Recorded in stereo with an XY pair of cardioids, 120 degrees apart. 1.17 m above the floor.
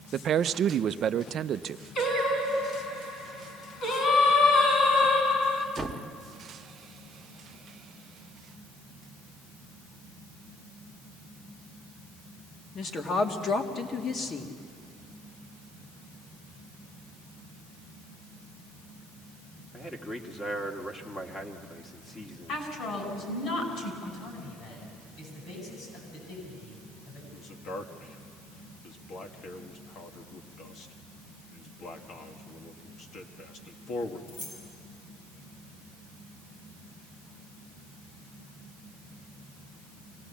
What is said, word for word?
The pair's duty was better attended to. Mister Hobbs dropped into his seat. I had a great desire to rush from my hiding place and seize them. After all, it was not to autonomy that is the basis of the dignity of a... It was a dark man. His black hair was powdered with dust. His black eyes were looking steadfastly forward.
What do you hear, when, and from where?
0.1 s a man speaking: 50° right, 0.6 m
1.9 s singing: 45° left, 4.5 m
5.8 s a thud: straight ahead, 1.7 m
12.8 s a woman speaking: 40° left, 2 m
19.7 s a man speaking: 20° left, 2 m
22.5 s a woman speaking: 55° left, 6 m
24.0 s a man speaking: 65° left, 9.5 m
27.3 s a man speaking: 55° left, 2 m
34.3 s keys jangling: 60° left, 6 m